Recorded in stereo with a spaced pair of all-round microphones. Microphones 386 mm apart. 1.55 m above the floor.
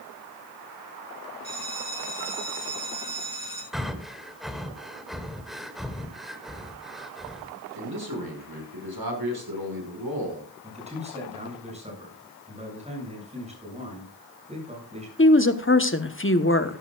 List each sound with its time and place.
1.4 s a bell: 15° left (ahead or behind), 9 m
3.7 s breathing: centre (ahead or behind), 1.5 m
7.8 s a man speaking: 65° right (ahead or behind), 5.5 m
10.6 s a man speaking: 15° right (ahead or behind), 7 m
15.2 s a woman speaking: 30° left (ahead or behind), 1.0 m